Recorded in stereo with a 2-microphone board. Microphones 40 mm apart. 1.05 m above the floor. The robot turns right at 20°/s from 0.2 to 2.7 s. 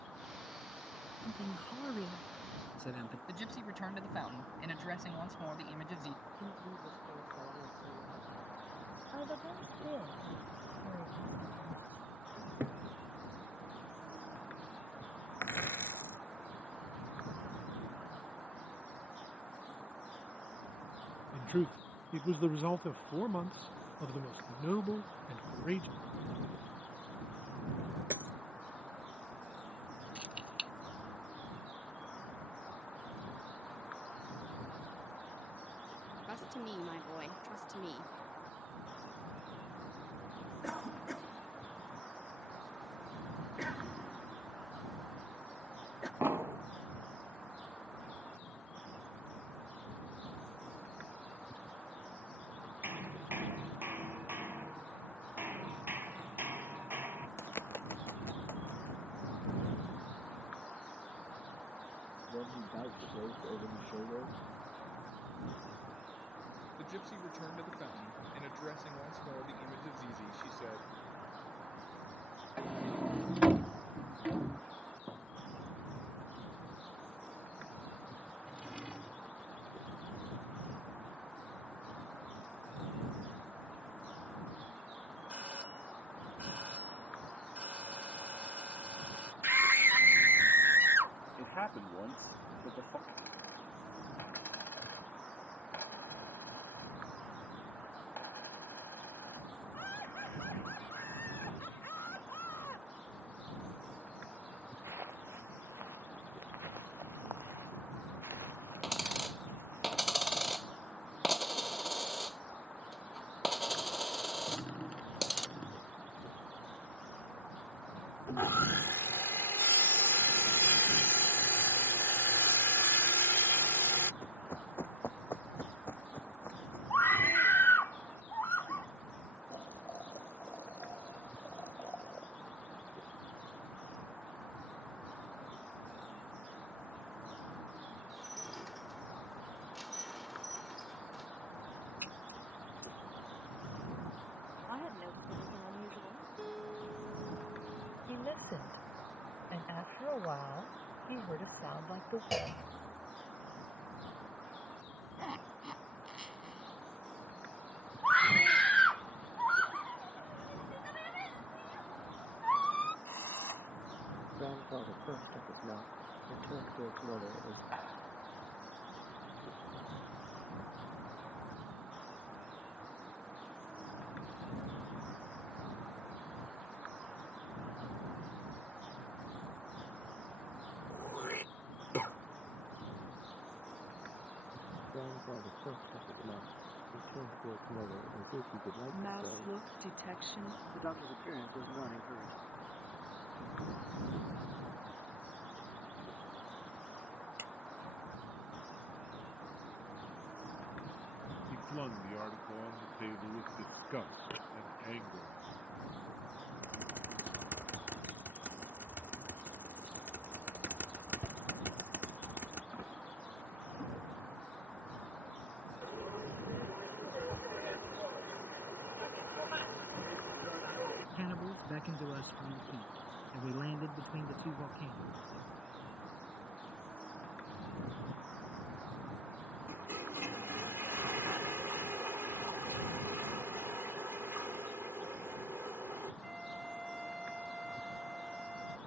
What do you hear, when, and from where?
1.2 s a man speaking: 60° left (ahead or behind); by 3.2 s 30° left (ahead or behind)
3.3 s a man speaking: 10° left (ahead or behind)
6.2 s a woman speaking: 80° right
9.1 s a woman speaking: 60° right (ahead or behind)
12.4 s a cupboard door: 45° right (ahead or behind)
15.4 s a dropped coin: 70° left (ahead or behind)
21.3 s a man speaking: 30° left (ahead or behind)
28.1 s breaking glass: 85° right
30.1 s keys jangling: 30° right (ahead or behind)
36.3 s a woman speaking: 15° left (ahead or behind)
40.6 s a cough: 15° right (ahead or behind)
46.2 s an explosion: 85° right
52.8 s hammering: 50° right (ahead or behind)
57.4 s a bird: 75° left (ahead or behind)
62.3 s a man speaking: 35° left (ahead or behind)
66.8 s a man speaking: 10° left (ahead or behind)
72.6 s a sliding door: 30° right (ahead or behind)
75.1 s a thud: 50° right (ahead or behind)
78.4 s a drawer: 25° right (ahead or behind)
85.3 s a doorbell: 30° right (ahead or behind)
89.4 s a scream: 75° right (ahead or behind)
91.4 s a man speaking: 80° left
93.1 s a dropped coin: 60° left (ahead or behind)
99.7 s laughter: 75° left (ahead or behind)
104.8 s footsteps: 70° right (ahead or behind); by 109.8 s 80° right
108.8 s a dropped coin: 15° right (ahead or behind)
114.5 s dripping: 30° left (ahead or behind)
118.3 s sawing: 80° left
124.2 s running footsteps: 60° left (ahead or behind); by 126.8 s 75° left (ahead or behind)
126.9 s a scream: 65° left (ahead or behind)
129.5 s boiling: 45° left (ahead or behind)
138.1 s dishes clattering: 10° right (ahead or behind)
142.0 s a splash: 50° right (ahead or behind)
144.7 s a woman speaking: 45° right (ahead or behind)
146.4 s a guitar: 20° left (ahead or behind)
148.1 s a woman speaking: 55° left (ahead or behind)
152.3 s a clunk: 10° left (ahead or behind)
155.2 s a zipper: 20° right (ahead or behind)
158.0 s a scream: 25° left (ahead or behind)
163.1 s a drill: 65° left (ahead or behind)
164.4 s a woman speaking: 45° right (ahead or behind)
167.7 s a clap: 30° right (ahead or behind)
180.9 s throat clearing: 55° left (ahead or behind)
184.9 s a woman speaking: 65° left (ahead or behind)
188.9 s a woman speaking: 30° right (ahead or behind)
190.7 s a man speaking: 45° left (ahead or behind)
197.4 s a clap: 80° right
201.5 s a man speaking: 35° left (ahead or behind)
204.3 s writing: 40° left (ahead or behind)
206.6 s typing on a keyboard: 50° right (ahead or behind)
212.7 s a splash: 70° right (ahead or behind)
215.8 s frying: 60° right (ahead or behind)
221.2 s a man speaking: 40° right (ahead or behind)
229.7 s a toilet flushing: 70° right (ahead or behind)
236.2 s a flute: 10° right (ahead or behind)